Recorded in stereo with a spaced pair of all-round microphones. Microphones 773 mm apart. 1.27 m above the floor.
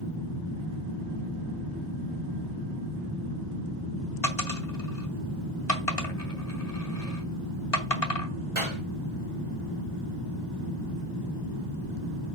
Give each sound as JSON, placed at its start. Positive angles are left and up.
{"t": 4.2, "sound": "a dropped coin", "side_deg": 65, "distance_m": 2.5}
{"t": 8.6, "sound": "a clap", "side_deg": -40, "distance_m": 3.5}